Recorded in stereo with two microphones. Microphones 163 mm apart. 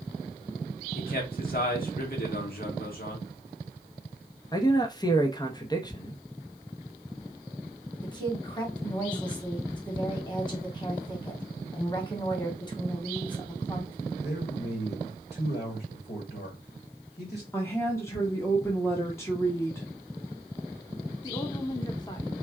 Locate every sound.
0.9 s a man speaking: 60° left (ahead or behind), 1.7 m
4.5 s a man speaking: 25° left (ahead or behind), 0.7 m
8.0 s a woman speaking: 25° left (ahead or behind), 1.7 m
14.2 s a man speaking: 80° left, 2.5 m
17.5 s a woman speaking: 15° left (ahead or behind), 0.9 m
21.2 s a woman speaking: 25° left (ahead or behind), 1.2 m